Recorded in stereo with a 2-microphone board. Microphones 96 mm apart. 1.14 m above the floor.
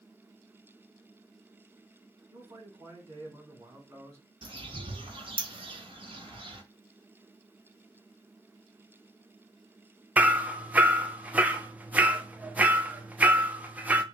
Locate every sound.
2.3 s a man speaking: 35° right (ahead or behind), 3.5 m
4.4 s a bird: 65° right (ahead or behind), 2 m
10.2 s hammering: 15° right (ahead or behind), 0.5 m